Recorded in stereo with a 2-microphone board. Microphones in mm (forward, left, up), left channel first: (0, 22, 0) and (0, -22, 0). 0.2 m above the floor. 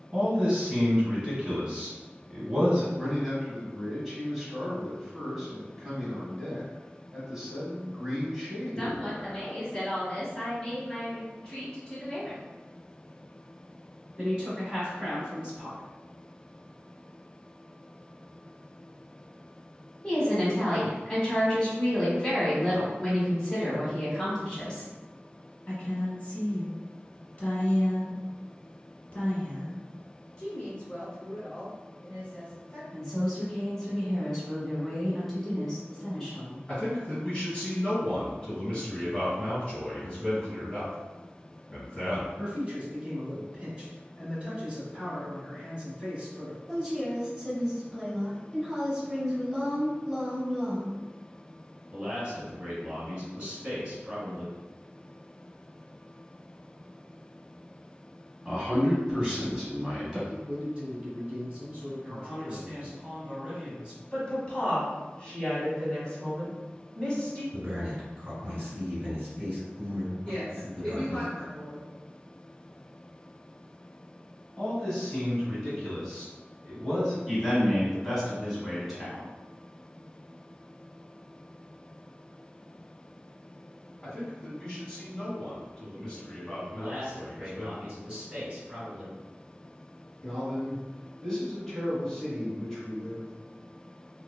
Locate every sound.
0.1 s a man speaking: 25° right (ahead or behind), 1.3 m
3.0 s a man speaking: 10° right (ahead or behind), 1.0 m
8.8 s a woman speaking: 10° left (ahead or behind), 1.5 m
14.2 s a woman speaking: 20° right (ahead or behind), 1.4 m
20.0 s a woman speaking: 15° left (ahead or behind), 1.0 m
25.7 s a woman speaking: 30° left (ahead or behind), 1.2 m
30.4 s a woman speaking: 20° left (ahead or behind), 1.1 m
32.9 s a woman speaking: centre (ahead or behind), 1.2 m
36.7 s a man speaking: 20° left (ahead or behind), 1.7 m
42.4 s a man speaking: 30° right (ahead or behind), 1.3 m
46.7 s a woman speaking: 15° right (ahead or behind), 1.1 m
51.9 s a man speaking: 35° right (ahead or behind), 1.3 m
58.5 s a man speaking: 15° right (ahead or behind), 1.0 m
60.3 s a man speaking: 30° right (ahead or behind), 1.5 m
62.0 s a man speaking: 25° right (ahead or behind), 1.1 m
64.1 s a woman speaking: 20° left (ahead or behind), 1.1 m
67.5 s a man speaking: 30° right (ahead or behind), 1.7 m
70.2 s a woman speaking: 10° left (ahead or behind), 1.2 m
74.6 s a man speaking: 5° left (ahead or behind), 1.6 m
77.3 s a man speaking: 5° right (ahead or behind), 1.1 m
84.0 s a man speaking: 15° left (ahead or behind), 1.1 m
86.8 s a man speaking: 30° right (ahead or behind), 1.5 m
90.2 s a man speaking: 5° left (ahead or behind), 1.3 m